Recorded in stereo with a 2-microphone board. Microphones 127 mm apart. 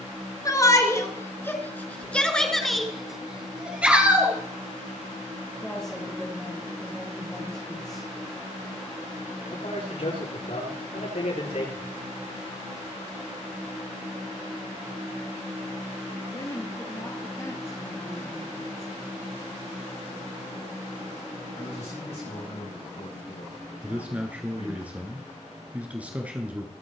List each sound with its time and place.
0.5 s a shout: 25° left (ahead or behind), 1.8 m; by 4.3 s 15° right (ahead or behind), 2 m
5.6 s a woman speaking: 5° left (ahead or behind), 3.5 m
9.5 s a man speaking: 80° left, 8 m
16.3 s a woman speaking: 25° left (ahead or behind), 2 m
21.5 s a man speaking: 65° left (ahead or behind), 9.5 m
23.8 s a man speaking: 10° right (ahead or behind), 1.6 m